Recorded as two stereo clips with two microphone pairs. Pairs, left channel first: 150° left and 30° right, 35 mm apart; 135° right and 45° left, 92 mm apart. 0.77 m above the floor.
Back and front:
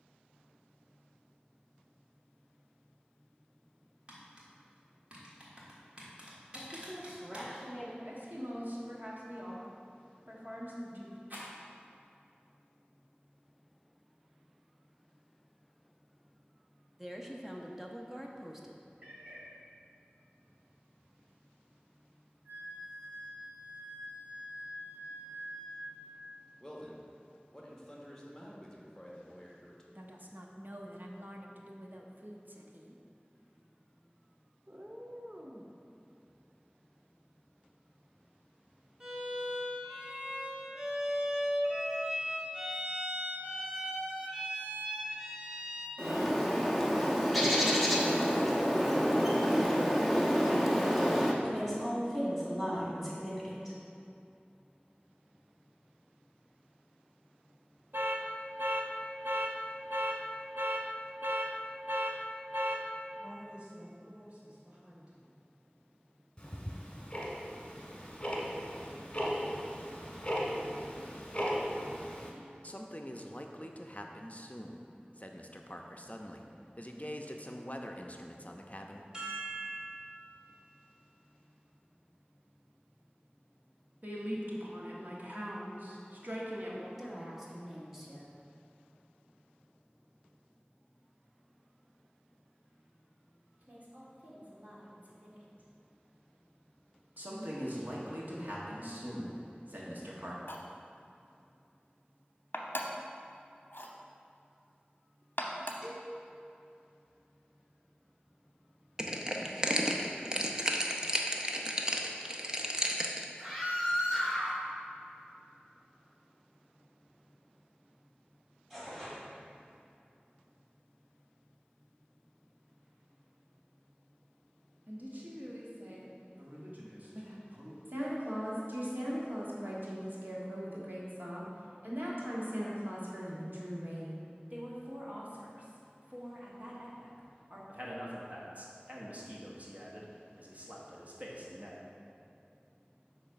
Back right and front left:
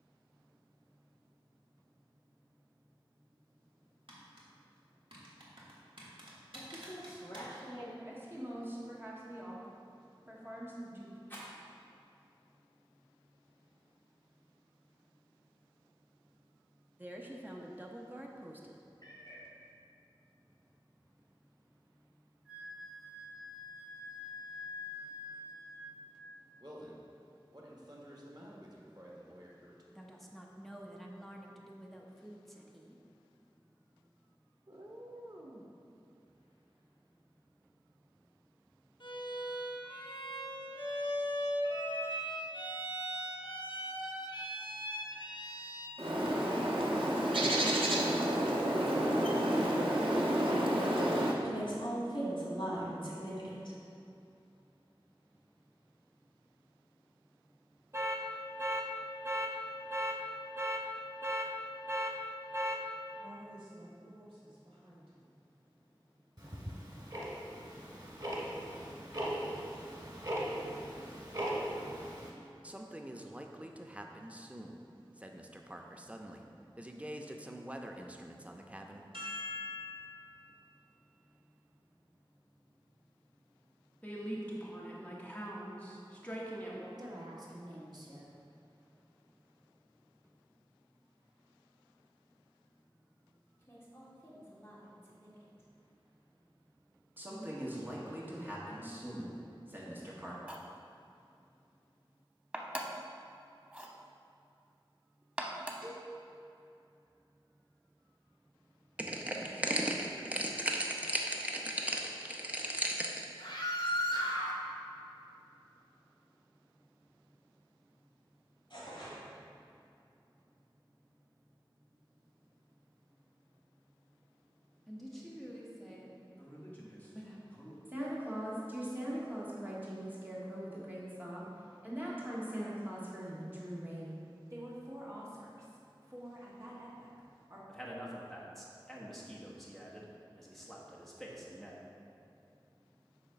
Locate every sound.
4.1 s tapping: 25° left, 1.4 m
6.5 s a woman speaking: 90° right, 1.5 m
8.0 s a woman speaking: 20° right, 1.4 m
11.3 s a rattle: 65° right, 1.5 m
17.0 s a woman speaking: 20° left, 0.6 m
19.0 s a cat meowing: 90° right, 1.7 m
22.4 s a flute: 40° right, 2 m
26.6 s a man speaking: 70° left, 1.2 m
29.9 s a woman speaking: 50° right, 0.8 m
34.7 s a cat meowing: 10° left, 0.7 m
39.0 s a violin: 105° right, 0.9 m
46.0 s a bird: 55° left, 0.9 m
51.4 s a woman speaking: 115° right, 2.5 m
57.9 s an alarm: 15° right, 0.7 m
63.2 s a woman speaking: 30° left, 2.5 m
66.4 s ticking: 85° left, 1.3 m
72.6 s a man speaking: 120° left, 0.5 m
79.1 s a chime: 35° left, 1.8 m
84.0 s a woman speaking: 60° right, 1.3 m
87.0 s a woman speaking: 45° left, 1.3 m
93.6 s a woman speaking: 70° right, 2.0 m
97.2 s a man speaking: 20° right, 1.5 m
100.5 s cutlery clinking: 125° left, 0.7 m
105.8 s a cowbell: 50° left, 1.3 m
109.0 s crushing: 15° right, 0.5 m
113.4 s a scream: 105° right, 1.7 m
118.7 s tearing paper: 115° right, 2 m
124.9 s a woman speaking: 45° right, 1.3 m
126.4 s a man speaking: 65° right, 1.5 m
127.8 s a woman speaking: 25° right, 1.6 m
134.5 s a woman speaking: straight ahead, 1.6 m
137.7 s a man speaking: 50° right, 1.2 m